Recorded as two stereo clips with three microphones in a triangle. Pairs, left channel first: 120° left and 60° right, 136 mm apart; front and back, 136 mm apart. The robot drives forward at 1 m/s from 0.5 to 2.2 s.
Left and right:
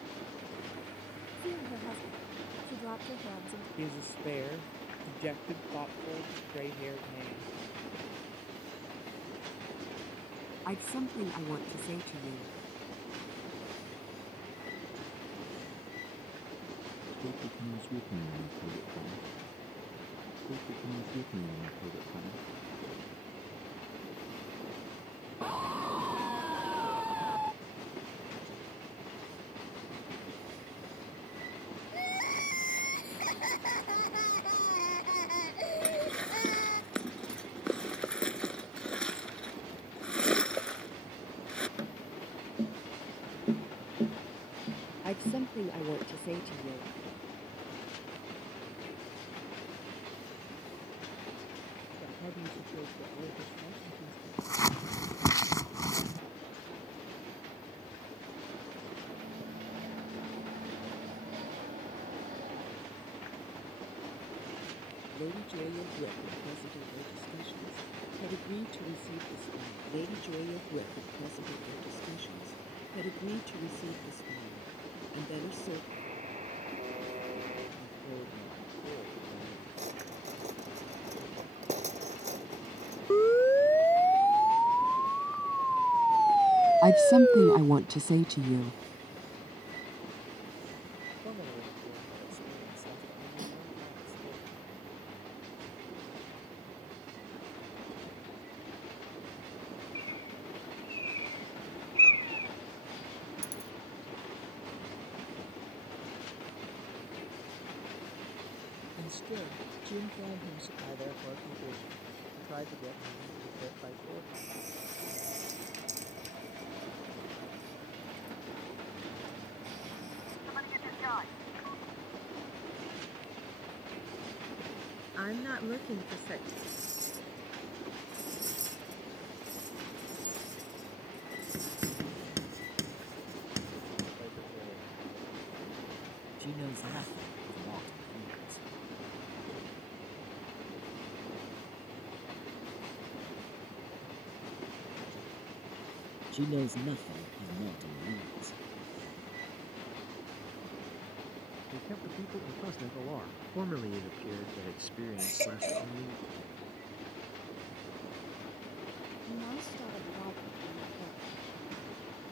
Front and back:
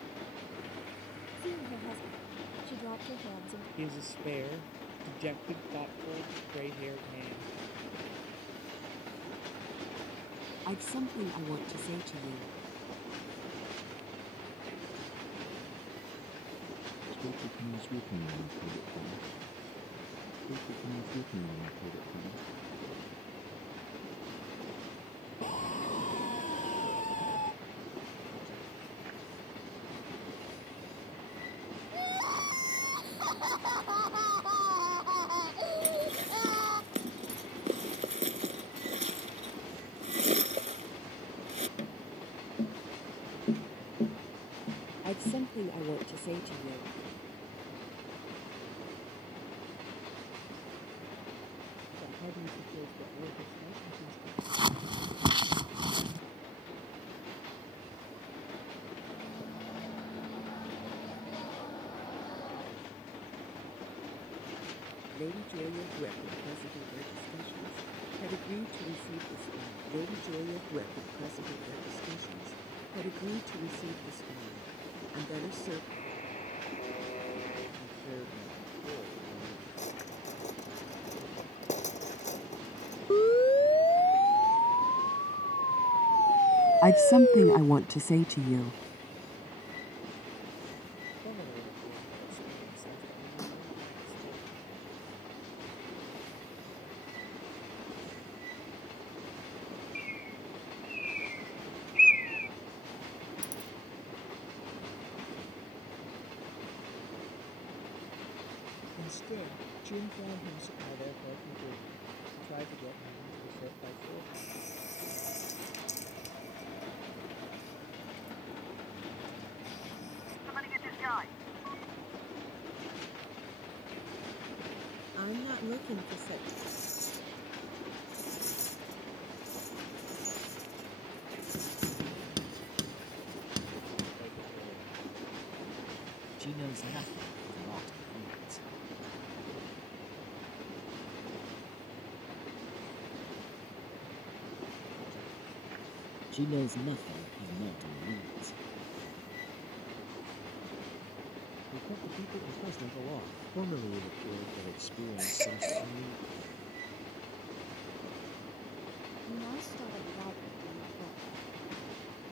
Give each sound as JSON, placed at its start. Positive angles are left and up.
{"t": 1.4, "sound": "a woman speaking", "azimuth_deg": 40}
{"t": 3.8, "sound": "a woman speaking", "azimuth_deg": -165}
{"t": 10.7, "sound": "a woman speaking", "azimuth_deg": -170}
{"t": 17.1, "sound": "a man speaking", "azimuth_deg": 45}
{"t": 20.4, "sound": "a man speaking", "azimuth_deg": 0}
{"t": 25.4, "sound": "a scream", "azimuth_deg": 20}
{"t": 31.9, "sound": "crying", "azimuth_deg": 125}
{"t": 35.8, "sound": "dishes clattering", "azimuth_deg": -160}
{"t": 41.8, "sound": "tapping", "azimuth_deg": 0}
{"t": 45.0, "sound": "a woman speaking", "azimuth_deg": 40}
{"t": 52.0, "sound": "a woman speaking", "azimuth_deg": 165}
{"t": 54.4, "sound": "scissors", "azimuth_deg": 165}
{"t": 59.1, "sound": "a microwave", "azimuth_deg": -60}
{"t": 65.2, "sound": "a woman speaking", "azimuth_deg": 75}
{"t": 69.9, "sound": "a woman speaking", "azimuth_deg": 120}
{"t": 75.9, "sound": "a buzzer", "azimuth_deg": -30}
{"t": 77.8, "sound": "a man speaking", "azimuth_deg": 75}
{"t": 79.8, "sound": "a drawer", "azimuth_deg": -30}
{"t": 83.1, "sound": "a siren", "azimuth_deg": 50}
{"t": 86.8, "sound": "a woman speaking", "azimuth_deg": -55}
{"t": 91.2, "sound": "a man speaking", "azimuth_deg": -15}
{"t": 93.4, "sound": "a snare drum", "azimuth_deg": -65}
{"t": 100.0, "sound": "a bird", "azimuth_deg": -10}
{"t": 103.4, "sound": "a dropped coin", "azimuth_deg": 160}
{"t": 109.0, "sound": "a woman speaking", "azimuth_deg": -20}
{"t": 110.8, "sound": "a man speaking", "azimuth_deg": 0}
{"t": 114.3, "sound": "a running tap", "azimuth_deg": -30}
{"t": 120.5, "sound": "a man speaking", "azimuth_deg": 90}
{"t": 125.2, "sound": "a woman speaking", "azimuth_deg": -140}
{"t": 126.5, "sound": "cutlery clinking", "azimuth_deg": -35}
{"t": 131.5, "sound": "writing", "azimuth_deg": -125}
{"t": 134.2, "sound": "tearing paper", "azimuth_deg": 15}
{"t": 136.4, "sound": "a man speaking", "azimuth_deg": -105}
{"t": 146.3, "sound": "a man speaking", "azimuth_deg": -30}
{"t": 151.7, "sound": "a man speaking", "azimuth_deg": 40}
{"t": 153.6, "sound": "a man speaking", "azimuth_deg": 20}
{"t": 155.2, "sound": "a baby crying", "azimuth_deg": 95}
{"t": 159.3, "sound": "a woman speaking", "azimuth_deg": 60}